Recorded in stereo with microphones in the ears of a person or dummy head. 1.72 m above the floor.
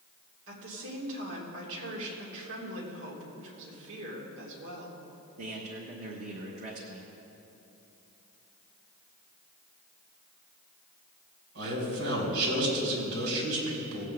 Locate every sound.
0.5 s a woman speaking: 75° right (ahead or behind), 3 m
5.4 s a man speaking: 45° right (ahead or behind), 1.3 m
11.6 s a man speaking: 70° right (ahead or behind), 4.5 m